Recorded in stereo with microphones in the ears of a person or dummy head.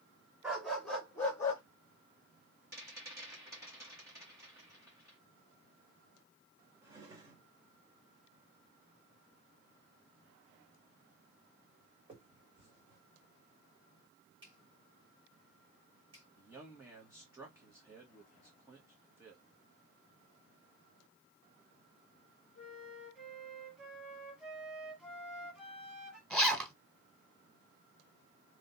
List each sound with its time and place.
0.4 s a dog barking: 5° right (ahead or behind), 2.0 m; by 1.6 s 20° left (ahead or behind), 2 m
2.7 s a rattle: 15° right (ahead or behind), 2 m
6.8 s a drawer: 20° right (ahead or behind), 1.9 m
12.1 s a finger snap: 25° right (ahead or behind), 2.5 m
16.4 s a man speaking: 15° right (ahead or behind), 1.8 m
22.6 s a flute: centre (ahead or behind), 2 m
26.3 s a zipper: 5° left (ahead or behind), 1.3 m